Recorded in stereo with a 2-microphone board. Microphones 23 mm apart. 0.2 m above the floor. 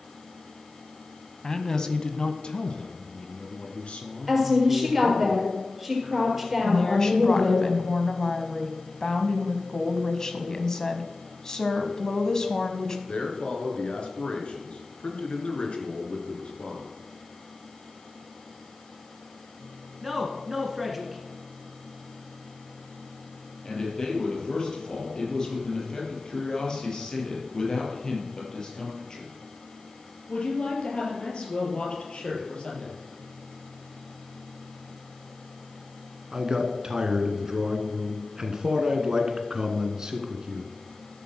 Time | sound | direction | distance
1.4 | a man speaking | 20° left (ahead or behind) | 1.1 m
4.3 | a woman speaking | 15° right (ahead or behind) | 4.5 m
6.6 | a woman speaking | 25° left (ahead or behind) | 1.2 m
13.1 | a man speaking | 50° left (ahead or behind) | 3 m
20.0 | a man speaking | 10° right (ahead or behind) | 2.0 m
23.6 | a man speaking | 35° left (ahead or behind) | 5.5 m
30.3 | a woman speaking | 50° left (ahead or behind) | 5 m
36.3 | a man speaking | 30° right (ahead or behind) | 2 m